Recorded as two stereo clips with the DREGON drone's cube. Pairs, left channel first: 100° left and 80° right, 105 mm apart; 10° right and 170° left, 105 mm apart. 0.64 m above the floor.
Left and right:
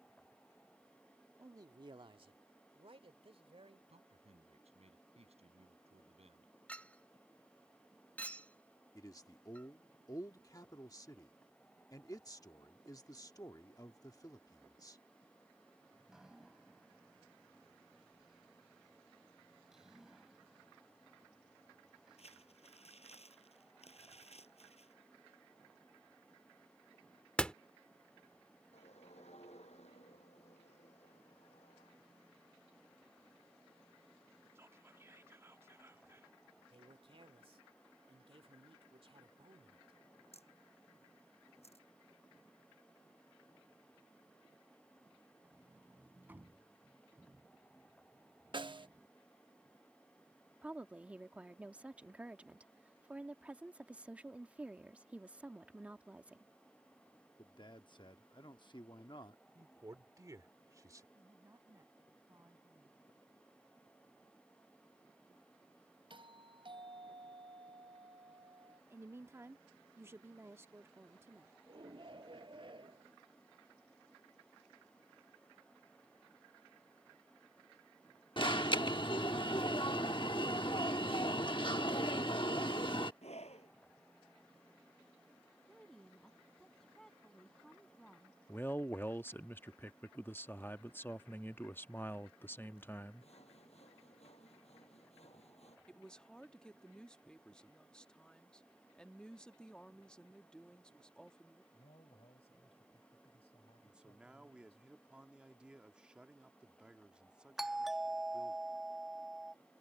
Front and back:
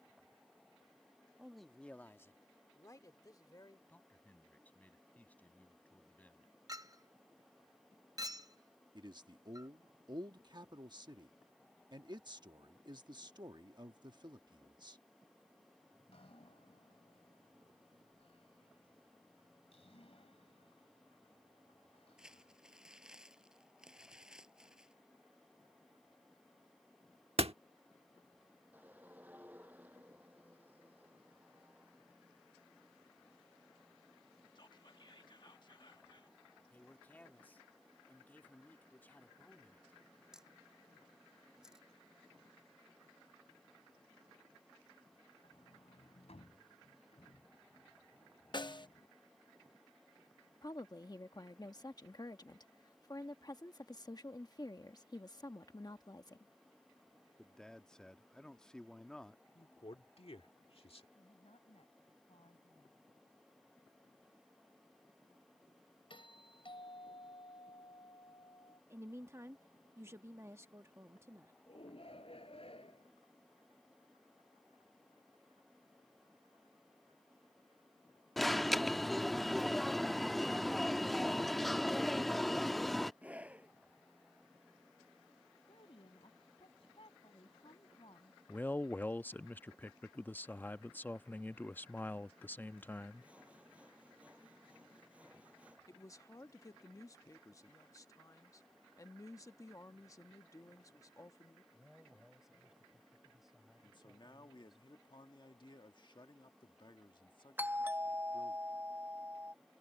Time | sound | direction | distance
1.4 | a man speaking | 115° right | ?
3.9 | a man speaking | 85° right | ?
6.7 | a clink | 165° left | ?
8.9 | a man speaking | 145° left | ?
15.9 | dripping | 5° left | ?
22.2 | crumpling | 85° left | ?
27.4 | a door slam | straight behind | ?
28.7 | a whoosh | 95° left | ?
34.5 | whispering | 25° right | ?
36.7 | a man speaking | 85° right | ?
40.3 | a camera shutter | 85° left | ?
45.4 | a sliding door | 5° right | ?
48.5 | a snare drum | 50° right | ?
50.6 | a woman speaking | 10° right | ?
57.4 | a man speaking | 70° left | ?
59.5 | a man speaking | 25° right | ?
61.1 | a woman speaking | 15° right | ?
66.1 | a doorbell | 45° right | ?
68.9 | a woman speaking | 135° right | ?
71.7 | a shout | 40° right | ?
78.4 | an alarm | 80° left | ?
83.2 | a scream | 90° left | ?
85.7 | a woman speaking | 15° left | ?
88.5 | a man speaking | 45° left | ?
93.2 | sawing | 90° left | ?
95.9 | a woman speaking | 25° left | ?
101.7 | a man speaking | 85° left | ?
103.8 | a man speaking | straight ahead | ?
107.6 | a doorbell | 160° right | ?